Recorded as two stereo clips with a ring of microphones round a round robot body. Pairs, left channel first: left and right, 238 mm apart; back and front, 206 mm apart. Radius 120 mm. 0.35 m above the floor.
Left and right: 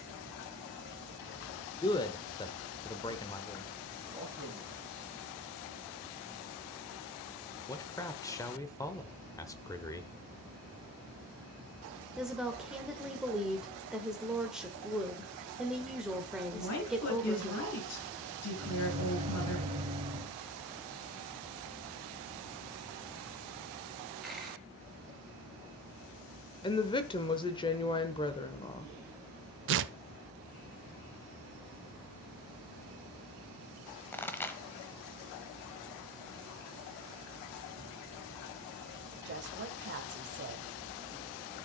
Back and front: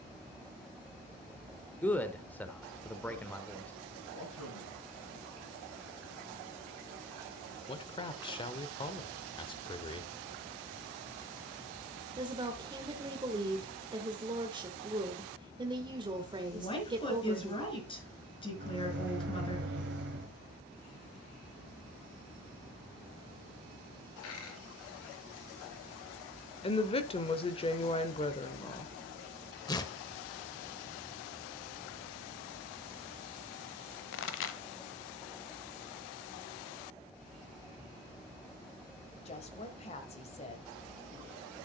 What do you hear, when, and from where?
1.8 s a man speaking: 115° left, 0.9 m
4.1 s a man speaking: 170° right, 3.5 m
7.7 s a man speaking: 150° left, 1.0 m
12.2 s a woman speaking: 5° right, 1.2 m
16.5 s a woman speaking: 115° left, 5 m
18.6 s a microwave: 25° right, 1.9 m
24.2 s a dropped coin: straight behind, 3.5 m
26.6 s a woman speaking: 145° left, 1.1 m
29.7 s tearing paper: 110° right, 0.5 m
34.1 s a pop: 170° left, 1.0 m
39.2 s a woman speaking: 125° right, 1.3 m